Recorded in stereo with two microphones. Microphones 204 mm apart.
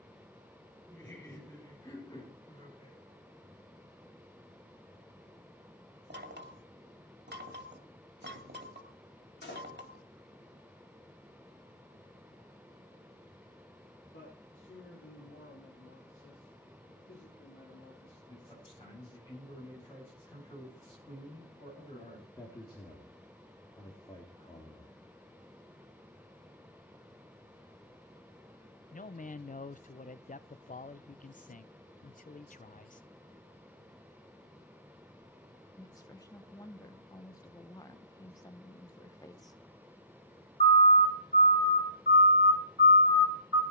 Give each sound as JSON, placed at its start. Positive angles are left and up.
{"t": 0.9, "sound": "laughter", "side_deg": 15, "distance_m": 7.0}
{"t": 6.1, "sound": "knocking", "side_deg": -60, "distance_m": 2.0}
{"t": 9.4, "sound": "a door slam", "side_deg": 55, "distance_m": 3.5}
{"t": 14.1, "sound": "a man speaking", "side_deg": 60, "distance_m": 4.5}
{"t": 18.3, "sound": "a man speaking", "side_deg": 25, "distance_m": 9.5}
{"t": 22.4, "sound": "a man speaking", "side_deg": 20, "distance_m": 2.5}
{"t": 28.9, "sound": "a man speaking", "side_deg": 40, "distance_m": 0.6}
{"t": 35.7, "sound": "a woman speaking", "side_deg": 15, "distance_m": 1.2}
{"t": 40.6, "sound": "a siren", "side_deg": 35, "distance_m": 2.0}